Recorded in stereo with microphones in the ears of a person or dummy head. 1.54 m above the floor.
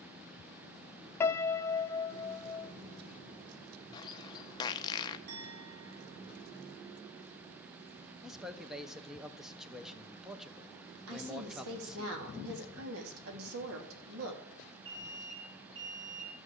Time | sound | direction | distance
1.2 | a piano | 15° left (ahead or behind) | 0.6 m
3.9 | a bird | 25° left (ahead or behind) | 0.7 m
5.3 | a clink | 55° right (ahead or behind) | 3.5 m
8.2 | a man speaking | centre (ahead or behind) | 1.2 m
11.1 | a woman speaking | 85° right | 3 m
14.8 | an alarm | 55° right (ahead or behind) | 9 m